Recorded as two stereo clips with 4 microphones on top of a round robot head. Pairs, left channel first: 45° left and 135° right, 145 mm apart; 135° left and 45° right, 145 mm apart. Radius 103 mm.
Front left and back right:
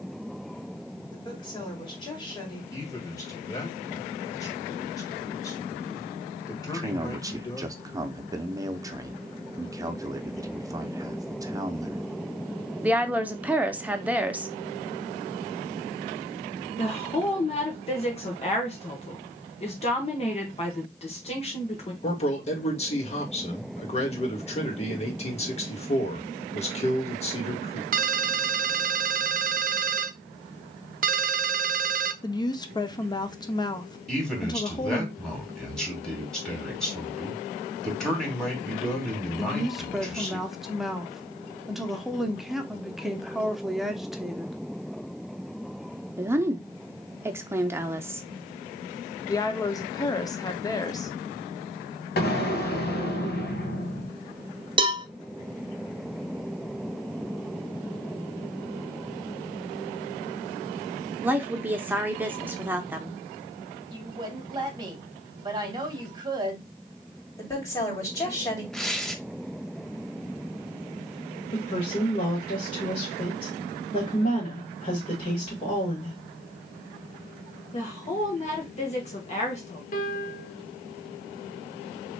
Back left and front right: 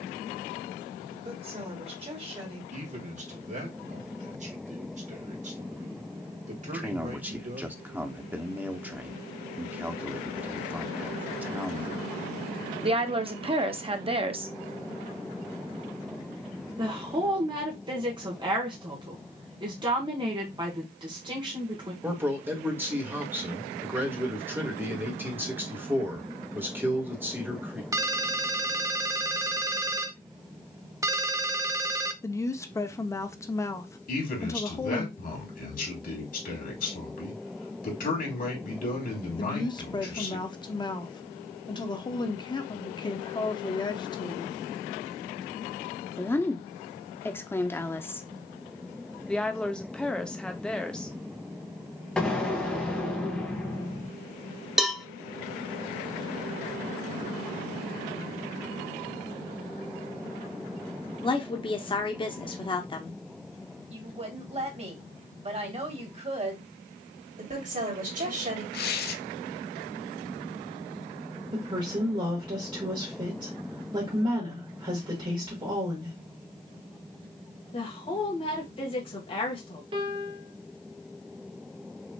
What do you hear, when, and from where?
1.1 s a woman speaking: 5° right, 2.5 m
2.7 s a man speaking: 15° right, 1.9 m
6.7 s a man speaking: 110° right, 0.9 m
12.8 s a woman speaking: 60° right, 0.9 m
16.8 s a woman speaking: 10° left, 1.5 m
22.0 s a man speaking: 25° left, 1.7 m
27.9 s a ringtone: 115° right, 0.6 m
32.2 s a woman speaking: 80° left, 0.8 m
34.1 s a man speaking: 135° left, 3 m
39.4 s a woman speaking: 140° left, 1.0 m
46.2 s a woman speaking: 175° right, 0.8 m
49.3 s a woman speaking: 55° left, 0.8 m
52.2 s an explosion: 50° left, 1.3 m
54.8 s a cowbell: 130° right, 1.1 m
61.2 s a woman speaking: 160° left, 0.9 m
63.9 s a woman speaking: 80° right, 1.6 m
67.4 s a woman speaking: 20° right, 3 m
68.7 s tearing paper: 135° left, 0.9 m
71.5 s a woman speaking: straight ahead, 1.9 m
77.7 s a woman speaking: 85° left, 1.9 m
79.9 s a piano: 10° left, 1.0 m